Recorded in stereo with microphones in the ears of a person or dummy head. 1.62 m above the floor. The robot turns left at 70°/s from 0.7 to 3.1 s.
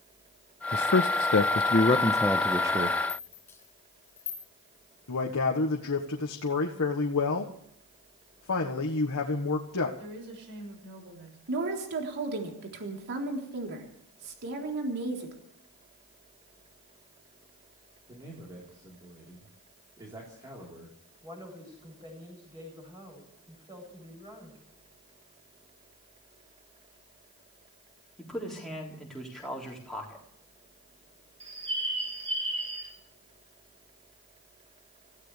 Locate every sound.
0.7 s a man speaking: 120° left, 1.0 m; by 3.0 s 40° right, 1.0 m
3.1 s a rattle: 15° left (ahead or behind), 3.5 m; by 4.4 s 10° left (ahead or behind), 3.5 m
5.1 s a man speaking: 75° left (ahead or behind), 1.5 m
10.0 s a woman speaking: 60° right (ahead or behind), 6.5 m
11.5 s a woman speaking: 55° right (ahead or behind), 4 m
18.1 s a man speaking: 20° right (ahead or behind), 4 m
21.2 s a woman speaking: 20° right (ahead or behind), 7.5 m
28.2 s a man speaking: centre (ahead or behind), 4 m
31.4 s a bird: 30° right (ahead or behind), 3.5 m